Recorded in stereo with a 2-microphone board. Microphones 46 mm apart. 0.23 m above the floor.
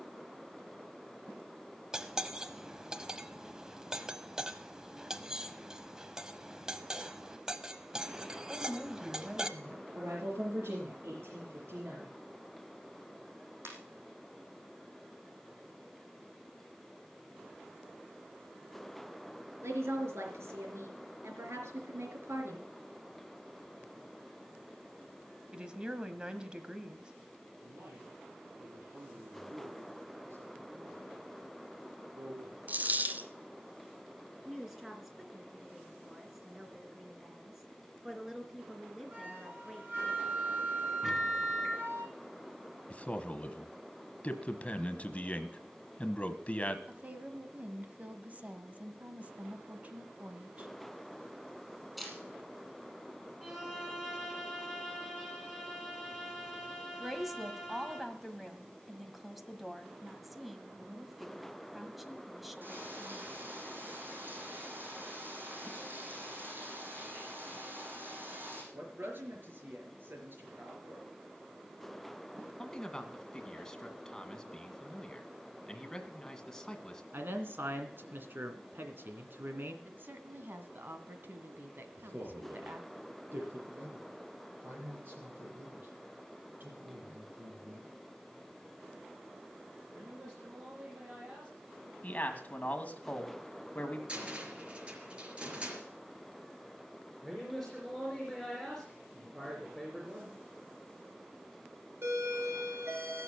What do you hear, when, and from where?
1.9 s cutlery clinking: 15° right (ahead or behind), 0.7 m
8.5 s a woman speaking: 15° right (ahead or behind), 1.6 m
9.9 s a woman speaking: 60° right (ahead or behind), 5 m
13.7 s a ringtone: 65° right (ahead or behind), 4 m
19.6 s a woman speaking: 70° right (ahead or behind), 4.5 m
25.5 s a woman speaking: 20° right (ahead or behind), 1.2 m
27.6 s a man speaking: 65° right (ahead or behind), 6 m
32.7 s a dropped coin: 35° right (ahead or behind), 0.9 m
34.5 s a woman speaking: 5° right (ahead or behind), 2.5 m
39.1 s a flute: 40° right (ahead or behind), 7.5 m
41.0 s a microwave: 5° right (ahead or behind), 2 m
42.9 s a man speaking: 30° left (ahead or behind), 1.2 m
46.9 s a woman speaking: 35° right (ahead or behind), 1.2 m
52.0 s a camera shutter: centre (ahead or behind), 5.5 m
53.4 s a violin: 15° right (ahead or behind), 4 m
57.0 s a woman speaking: centre (ahead or behind), 1.6 m
62.6 s frying: 45° right (ahead or behind), 4 m
68.7 s a woman speaking: 50° right (ahead or behind), 5 m
72.6 s a man speaking: 15° left (ahead or behind), 1.7 m
77.1 s a man speaking: 50° right (ahead or behind), 2 m
79.8 s a woman speaking: 50° right (ahead or behind), 1.8 m
82.0 s a man speaking: 45° right (ahead or behind), 4.5 m
83.7 s a man speaking: 45° right (ahead or behind), 8.5 m
89.9 s a man speaking: 35° right (ahead or behind), 8.5 m
92.0 s a man speaking: 35° left (ahead or behind), 2 m
94.1 s a cupboard door: 25° right (ahead or behind), 5 m
97.2 s a man speaking: 5° right (ahead or behind), 4.5 m
102.0 s a doorbell: 60° right (ahead or behind), 5 m